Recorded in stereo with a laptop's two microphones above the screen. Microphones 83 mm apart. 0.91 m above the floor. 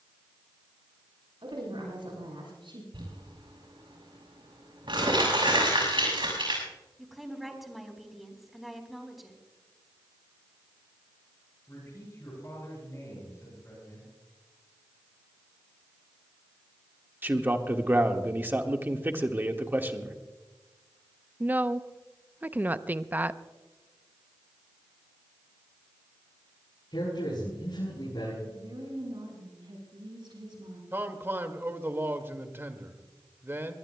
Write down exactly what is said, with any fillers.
You claim a right to my obedience, and I acknowledge it. Shu dropped to the ground, and he sat looking fixedly at the questioner. No, I cannot think that. Character is an infinitely better... William Martin had bruised his mind. Tom climbed over the logs in the tender. Then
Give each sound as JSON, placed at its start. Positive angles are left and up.
{"t": 1.4, "sound": "a woman speaking", "side_deg": -80, "distance_m": 8.0}
{"t": 2.9, "sound": "crumpling", "side_deg": -80, "distance_m": 6.5}
{"t": 7.0, "sound": "a woman speaking", "side_deg": 0, "distance_m": 3.5}
{"t": 11.7, "sound": "a man speaking", "side_deg": 35, "distance_m": 9.0}
{"t": 17.2, "sound": "a man speaking", "side_deg": -25, "distance_m": 1.4}
{"t": 21.4, "sound": "a woman speaking", "side_deg": -20, "distance_m": 0.6}
{"t": 26.9, "sound": "a man speaking", "side_deg": 70, "distance_m": 8.5}
{"t": 28.4, "sound": "a woman speaking", "side_deg": -65, "distance_m": 5.5}
{"t": 30.9, "sound": "a man speaking", "side_deg": -30, "distance_m": 1.7}